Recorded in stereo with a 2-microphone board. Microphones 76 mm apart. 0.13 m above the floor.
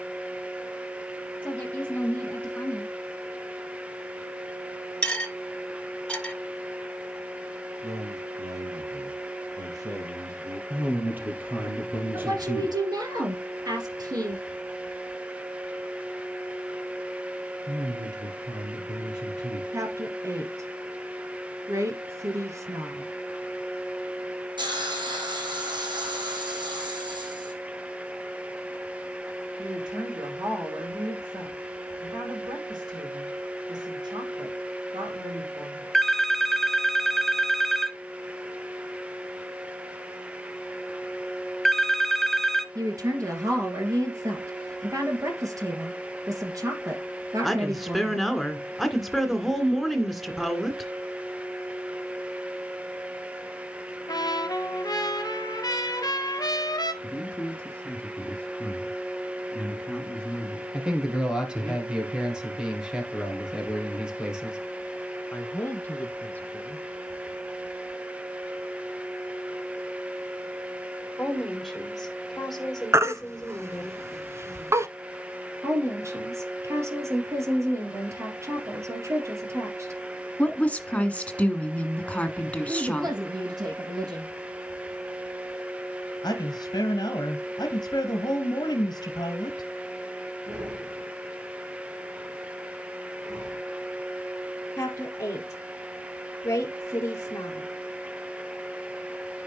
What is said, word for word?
So there is no need of the farmer. Well, well, nothing. I'm afraid I must be going to decline the permission What should to... we do now? Asked he. I'm going to decline the permission to... Chapter eight. Great City Snob. You returned to your hall where he had sat and found a breakfast table with some chocolate brought ready for him. He returned to the hall where he had sat and found a breakfast table with some chocolate brought I ready can spare for an him. hour. I can spare the whole morning, Mister Powlett. The influence of sanctity is strong, and the Count is noble. I think the girl ought to have the appearance of being chaperoned with Edward in these places. I hold to the principle. All mansions, castles, and prisons in England. All mansions, castles, and prisons in England have chapels or churches attached. What was Christ doing in the carpenter's shop? It was a pleasant view to take of religion. I can spare an hour. I can spare the whole morning, Mister Powlett. Chapter eight. Great City Snob.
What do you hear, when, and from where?
1.4 s a woman speaking: 20° left (ahead or behind), 1.6 m
5.0 s cutlery clinking: 15° left (ahead or behind), 1.3 m
7.8 s a man speaking: 55° right (ahead or behind), 3 m
10.7 s a man speaking: 25° right (ahead or behind), 3.5 m
12.1 s a woman speaking: 60° right (ahead or behind), 3 m
17.7 s a man speaking: 65° right (ahead or behind), 3 m
19.7 s a woman speaking: 45° right (ahead or behind), 1.8 m
24.6 s a hiss: 80° right, 3 m
29.6 s a woman speaking: 65° right (ahead or behind), 6.5 m
35.9 s a phone ringing: 5° left (ahead or behind), 0.7 m
42.8 s a woman speaking: 45° right (ahead or behind), 3 m
47.4 s a woman speaking: centre (ahead or behind), 2.0 m
54.1 s a trumpet: 50° left (ahead or behind), 1.7 m
57.0 s a man speaking: 15° left (ahead or behind), 1.6 m
60.7 s a man speaking: 10° right (ahead or behind), 3.5 m
65.3 s a man speaking: 20° left (ahead or behind), 1.8 m
71.2 s a woman speaking: 5° right (ahead or behind), 5 m
72.9 s a baby crying: 40° right (ahead or behind), 0.7 m
75.6 s a woman speaking: 40° right (ahead or behind), 3 m
80.4 s a woman speaking: 15° left (ahead or behind), 1.6 m
82.7 s a woman speaking: 55° right (ahead or behind), 5.5 m
86.2 s a woman speaking: 55° left (ahead or behind), 2 m
90.5 s breathing: 60° right (ahead or behind), 4 m
94.8 s a woman speaking: 35° left (ahead or behind), 3 m